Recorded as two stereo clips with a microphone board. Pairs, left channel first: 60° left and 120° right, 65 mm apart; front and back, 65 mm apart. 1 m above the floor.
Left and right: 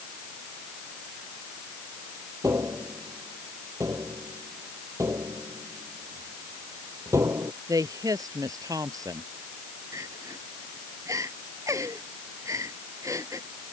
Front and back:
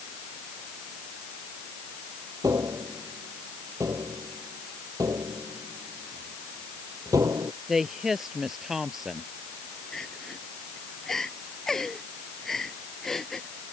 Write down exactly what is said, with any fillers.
They hissed Miss Thompson.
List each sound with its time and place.
2.4 s tapping: 155° right
7.7 s a woman speaking: 95° right
9.9 s crying: 85° right